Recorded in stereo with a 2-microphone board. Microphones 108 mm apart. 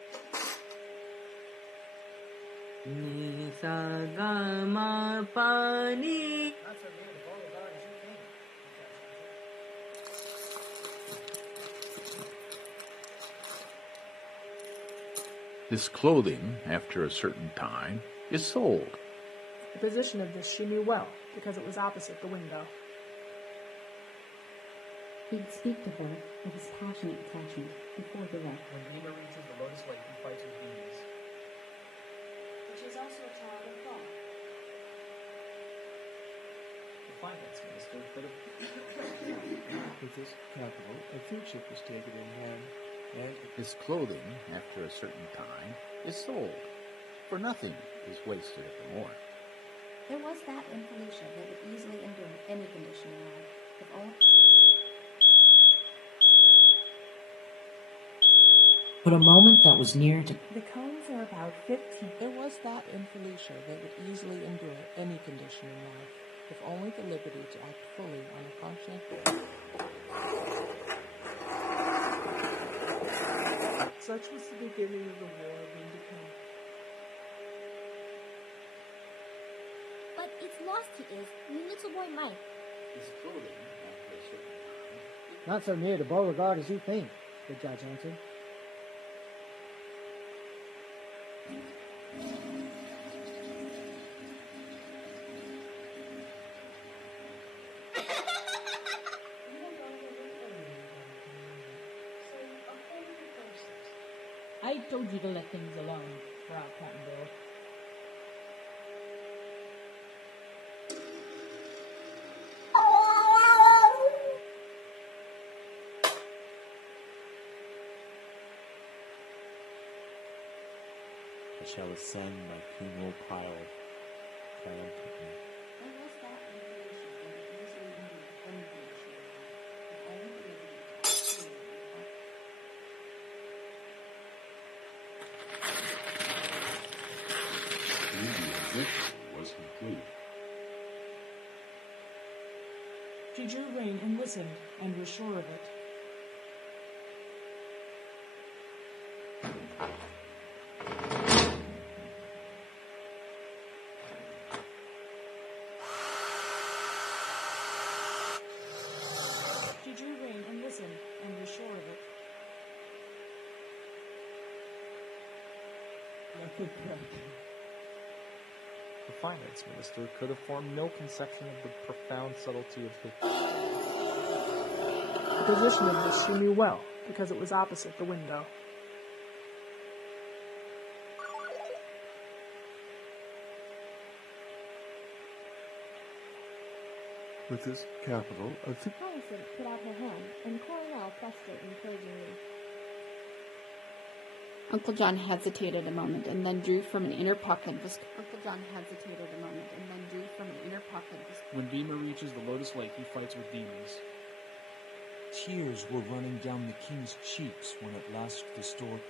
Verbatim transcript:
Ni sa ga ma pa ni. That's okay. The ball is on. You can. This clothing, after a certain time, is sold. The position of this she knew well, because it was opposite the window. He would speak to her of his passionate attachment before they left. When Nima reaches the Lotus Lake, he fights with demons. Which is also a child of God. The finance minister put a... With this capital, a food ship was taken in hand, and his clothing, after a certain time, is sold. For nothing is wasted at the morn. There was that in Felicia that would easily endure any condition in life, if all... But a moment that was near to... The cones are about fifteen. There was that in Felicia that would easily endure any condition in life, if only the liberty to act fully on a conscience. Such was the beginning of the War of Independence. But it's lost he is, me little boy Mike. His clothing, after a certain time... Not so near to Beauregard as you think, the judge answered. I told you to let things alone, Frau Cottonbill. I shall ascend my funeral pile triumphantly. What was that information that it easily knew any condition in life, if only the liberty to act fully on a conscience? The victory was complete. She drew rein and listened, and was sure of it. She drew rein and listened, and was sure of it. The finance minister could have formed no conception of the profound subtlety of his... The position of this she knew well, because it was opposite the window. With this capital, I think... Hyacinth put out her hand, and Coronel pressed it encouragingly. Uncle John hesitated a moment, and then drew from an inner pocket this... Uncle John hesitated a moment, and then drew from an inner pocket this... When Beamer reaches the Lotus Lake, he fights with demons. Tears were running down the king's cheeks when at last the store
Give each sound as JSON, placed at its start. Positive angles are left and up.
{"t": 0.1, "sound": "a drawer", "side_deg": 25, "distance_m": 1.1}
{"t": 2.9, "sound": "singing", "side_deg": -20, "distance_m": 0.8}
{"t": 6.6, "sound": "a man speaking", "side_deg": 25, "distance_m": 7.5}
{"t": 9.9, "sound": "crumpling", "side_deg": -40, "distance_m": 4.5}
{"t": 15.7, "sound": "a man speaking", "side_deg": -10, "distance_m": 0.6}
{"t": 19.8, "sound": "a woman speaking", "side_deg": 30, "distance_m": 1.2}
{"t": 25.3, "sound": "a woman speaking", "side_deg": 70, "distance_m": 2.0}
{"t": 28.7, "sound": "a man speaking", "side_deg": 30, "distance_m": 8.5}
{"t": 32.7, "sound": "a woman speaking", "side_deg": 30, "distance_m": 5.5}
{"t": 37.1, "sound": "a man speaking", "side_deg": 35, "distance_m": 3.0}
{"t": 38.5, "sound": "throat clearing", "side_deg": 20, "distance_m": 9.0}
{"t": 40.0, "sound": "a man speaking", "side_deg": 60, "distance_m": 1.4}
{"t": 43.6, "sound": "a man speaking", "side_deg": -35, "distance_m": 0.6}
{"t": 50.1, "sound": "a woman speaking", "side_deg": -5, "distance_m": 3.0}
{"t": 54.2, "sound": "a fire alarm", "side_deg": 20, "distance_m": 1.3}
{"t": 59.0, "sound": "a man speaking", "side_deg": 70, "distance_m": 1.6}
{"t": 60.5, "sound": "a woman speaking", "side_deg": -15, "distance_m": 3.0}
{"t": 62.2, "sound": "a woman speaking", "side_deg": -50, "distance_m": 0.6}
{"t": 69.1, "sound": "keys jangling", "side_deg": 20, "distance_m": 0.6}
{"t": 74.0, "sound": "a woman speaking", "side_deg": -35, "distance_m": 2.5}
{"t": 80.2, "sound": "a woman speaking", "side_deg": 40, "distance_m": 0.8}
{"t": 82.9, "sound": "a man speaking", "side_deg": -40, "distance_m": 5.0}
{"t": 85.5, "sound": "a man speaking", "side_deg": -45, "distance_m": 0.7}
{"t": 91.5, "sound": "a toilet flushing", "side_deg": -40, "distance_m": 5.0}
{"t": 97.9, "sound": "laughter", "side_deg": 0, "distance_m": 1.7}
{"t": 99.5, "sound": "a woman speaking", "side_deg": 50, "distance_m": 9.0}
{"t": 104.6, "sound": "a woman speaking", "side_deg": 65, "distance_m": 1.3}
{"t": 110.9, "sound": "a dropped coin", "side_deg": -35, "distance_m": 7.5}
{"t": 112.7, "sound": "a scream", "side_deg": 50, "distance_m": 0.9}
{"t": 116.0, "sound": "breaking glass", "side_deg": -40, "distance_m": 3.0}
{"t": 121.6, "sound": "a man speaking", "side_deg": 60, "distance_m": 0.9}
{"t": 125.8, "sound": "a woman speaking", "side_deg": 35, "distance_m": 4.0}
{"t": 131.0, "sound": "breaking glass", "side_deg": -5, "distance_m": 2.0}
{"t": 135.2, "sound": "tearing paper", "side_deg": -10, "distance_m": 0.8}
{"t": 138.1, "sound": "a man speaking", "side_deg": 85, "distance_m": 3.5}
{"t": 143.3, "sound": "a woman speaking", "side_deg": -65, "distance_m": 2.0}
{"t": 149.4, "sound": "a rattle", "side_deg": 15, "distance_m": 1.1}
{"t": 155.8, "sound": "a hair dryer", "side_deg": -5, "distance_m": 0.9}
{"t": 158.5, "sound": "a whoosh", "side_deg": -40, "distance_m": 7.5}
{"t": 159.8, "sound": "a woman speaking", "side_deg": 80, "distance_m": 1.3}
{"t": 166.3, "sound": "a crack", "side_deg": -70, "distance_m": 3.0}
{"t": 169.1, "sound": "a man speaking", "side_deg": 35, "distance_m": 0.6}
{"t": 173.2, "sound": "a zipper", "side_deg": 55, "distance_m": 3.0}
{"t": 175.4, "sound": "a woman speaking", "side_deg": 30, "distance_m": 0.7}
{"t": 181.2, "sound": "a ringtone", "side_deg": 5, "distance_m": 1.0}
{"t": 187.5, "sound": "a man speaking", "side_deg": 25, "distance_m": 0.6}
{"t": 189.0, "sound": "a woman speaking", "side_deg": 60, "distance_m": 0.7}
{"t": 194.7, "sound": "a woman speaking", "side_deg": 55, "distance_m": 0.7}
{"t": 198.2, "sound": "a woman speaking", "side_deg": -35, "distance_m": 1.3}
{"t": 201.5, "sound": "a man speaking", "side_deg": -65, "distance_m": 0.6}
{"t": 205.3, "sound": "a man speaking", "side_deg": 65, "distance_m": 0.7}